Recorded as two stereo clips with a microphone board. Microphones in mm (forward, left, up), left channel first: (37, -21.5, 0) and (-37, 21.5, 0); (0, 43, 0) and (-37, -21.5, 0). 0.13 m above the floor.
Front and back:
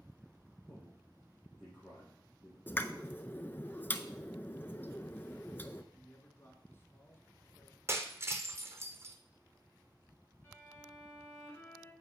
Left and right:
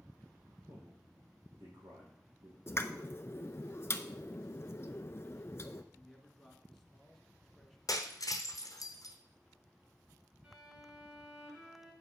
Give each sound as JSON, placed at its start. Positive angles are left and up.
{"t": 0.7, "sound": "a man speaking", "azimuth_deg": -90, "distance_m": 4.5}
{"t": 2.7, "sound": "a pop", "azimuth_deg": 25, "distance_m": 0.6}
{"t": 5.9, "sound": "a man speaking", "azimuth_deg": -20, "distance_m": 1.2}
{"t": 7.9, "sound": "breaking glass", "azimuth_deg": 95, "distance_m": 0.9}
{"t": 10.4, "sound": "a violin", "azimuth_deg": -60, "distance_m": 1.7}